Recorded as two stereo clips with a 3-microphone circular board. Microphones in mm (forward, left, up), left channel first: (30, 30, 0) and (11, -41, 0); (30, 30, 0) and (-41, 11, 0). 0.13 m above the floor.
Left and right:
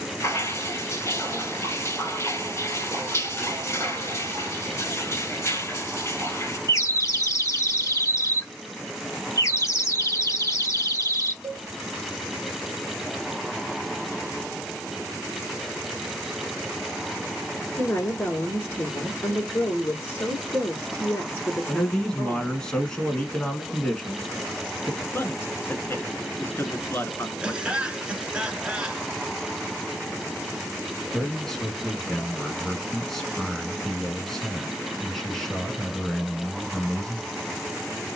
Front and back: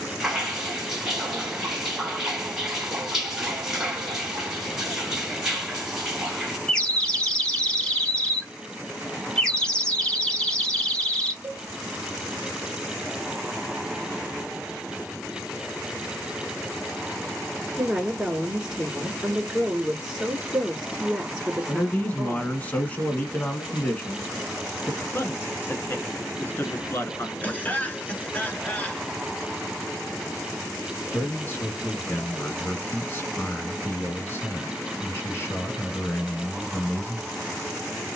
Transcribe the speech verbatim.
And the girl was so close, yes, with the under these modern social and economic conditions, it's funny to take because there's a lot of context. Brady swiftly downward, her feet spurned the yellow sand, and she shot at her enemy with a moving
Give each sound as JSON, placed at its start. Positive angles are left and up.
{"t": 0.2, "sound": "dripping", "azimuth_deg": 110, "distance_m": 2.5}
{"t": 6.7, "sound": "a bird", "azimuth_deg": 90, "distance_m": 1.6}
{"t": 11.4, "sound": "a cowbell", "azimuth_deg": -130, "distance_m": 0.9}
{"t": 17.8, "sound": "a woman speaking", "azimuth_deg": 120, "distance_m": 2.0}
{"t": 21.7, "sound": "a man speaking", "azimuth_deg": 15, "distance_m": 1.1}
{"t": 25.1, "sound": "a man speaking", "azimuth_deg": 45, "distance_m": 1.3}
{"t": 27.4, "sound": "laughter", "azimuth_deg": -40, "distance_m": 1.3}
{"t": 31.1, "sound": "a man speaking", "azimuth_deg": -5, "distance_m": 1.5}